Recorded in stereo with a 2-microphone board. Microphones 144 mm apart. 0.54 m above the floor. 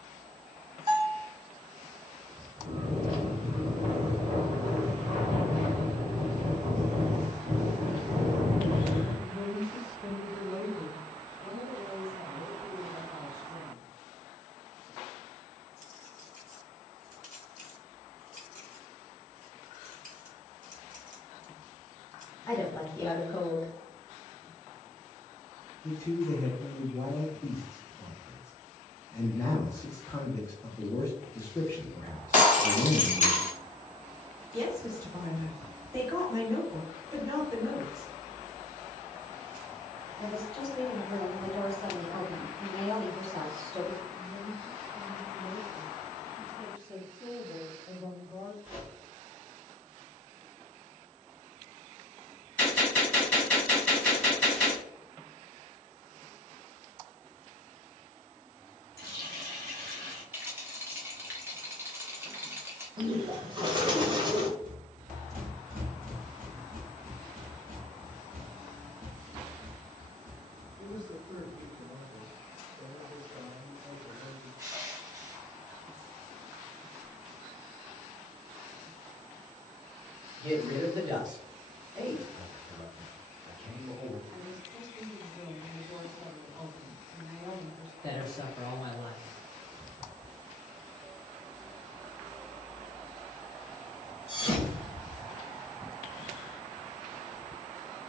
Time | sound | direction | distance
0.9 | a bell | 30° right (ahead or behind) | 1.0 m
2.6 | snoring | 45° right (ahead or behind) | 1.2 m
9.2 | a woman speaking | centre (ahead or behind) | 1.0 m
11.4 | a woman speaking | 25° right (ahead or behind) | 0.9 m
15.8 | a clink | 65° right (ahead or behind) | 0.8 m
22.5 | a woman speaking | 20° left (ahead or behind) | 1.0 m
25.8 | a man speaking | 20° left (ahead or behind) | 0.6 m
32.3 | breaking glass | 60° left (ahead or behind) | 0.7 m
34.5 | a woman speaking | 25° right (ahead or behind) | 1.2 m
40.2 | a woman speaking | 45° left (ahead or behind) | 1.6 m
44.1 | a woman speaking | 30° left (ahead or behind) | 1.4 m
48.6 | a whoosh | 15° right (ahead or behind) | 1.6 m
52.6 | a gunshot | 10° left (ahead or behind) | 1.7 m
59.0 | a running tap | 20° left (ahead or behind) | 1.2 m
60.3 | a rattle | 15° right (ahead or behind) | 0.7 m
63.0 | a bird | 35° right (ahead or behind) | 0.6 m
64.6 | a rattle | 80° right | 0.9 m
70.8 | a man speaking | 30° right (ahead or behind) | 1.3 m
74.6 | crushing | 25° right (ahead or behind) | 0.8 m
80.4 | a man speaking | 30° right (ahead or behind) | 1.5 m
82.3 | a man speaking | 40° right (ahead or behind) | 1.7 m
84.3 | a woman speaking | 5° right (ahead or behind) | 1.3 m
88.0 | a man speaking | 30° left (ahead or behind) | 0.7 m
94.3 | a thud | 45° left (ahead or behind) | 0.9 m